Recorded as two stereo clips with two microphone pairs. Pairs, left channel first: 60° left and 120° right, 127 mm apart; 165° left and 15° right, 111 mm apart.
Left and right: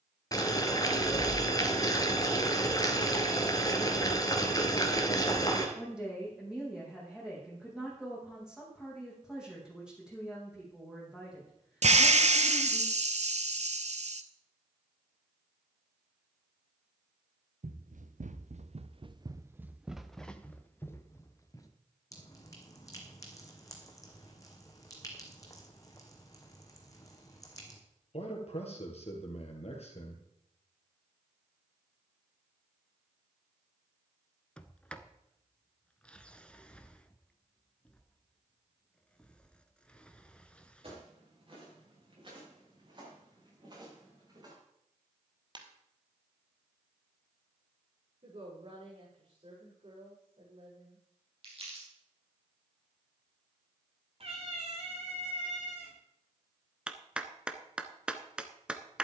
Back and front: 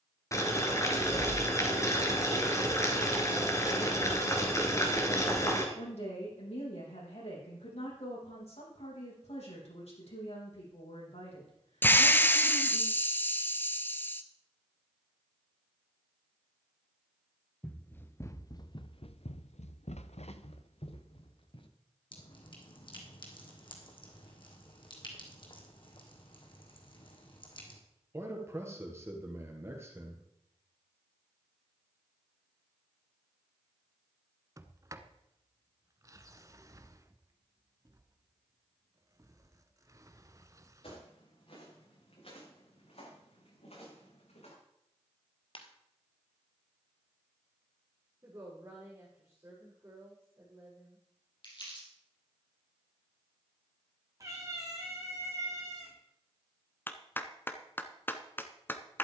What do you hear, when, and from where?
0.3 s boiling: 110° left, 1.9 m
5.8 s a woman speaking: 160° left, 6 m
11.8 s a hiss: 130° right, 0.7 m
17.6 s running footsteps: 120° right, 1.2 m; by 21.7 s 125° left, 1.9 m
22.1 s dripping: 125° left, 2.5 m
28.1 s a man speaking: 45° left, 3 m
34.6 s a sliding door: 10° right, 0.8 m
40.8 s footsteps: 160° right, 8 m; by 44.5 s 175° right, 8 m
45.5 s a ringtone: 170° right, 1.6 m
48.2 s a woman speaking: 80° right, 7.5 m
51.4 s crumpling: 155° right, 4.5 m
54.2 s a cat meowing: 75° right, 3 m
56.9 s a clap: 175° left, 0.9 m